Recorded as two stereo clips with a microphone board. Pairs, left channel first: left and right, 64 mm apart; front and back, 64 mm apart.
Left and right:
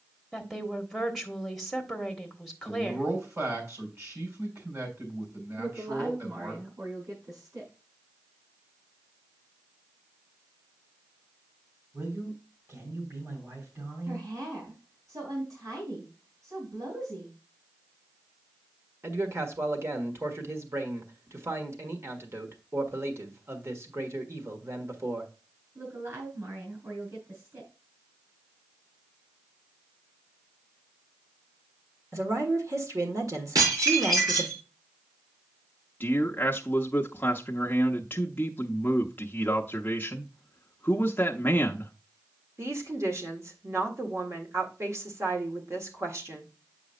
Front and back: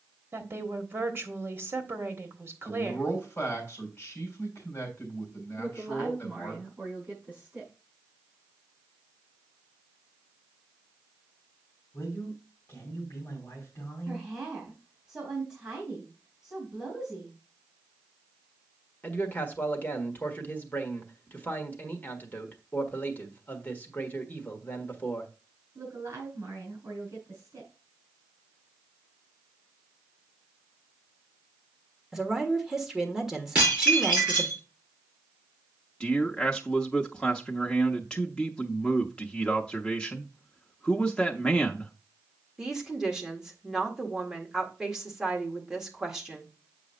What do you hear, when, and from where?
0.3 s a woman speaking: 170° right, 1.2 m
2.6 s a man speaking: 50° right, 3.5 m
5.6 s a woman speaking: 115° right, 4.5 m
11.9 s a man speaking: 50° right, 3 m
14.1 s a woman speaking: 100° right, 3 m
19.0 s a man speaking: 55° right, 1.4 m
25.8 s a woman speaking: 135° right, 5 m
32.1 s a woman speaking: 100° right, 1.6 m
33.5 s dishes clattering: 110° right, 6.5 m
36.0 s a man speaking: 60° left, 0.7 m
42.6 s a woman speaking: 100° right, 1.6 m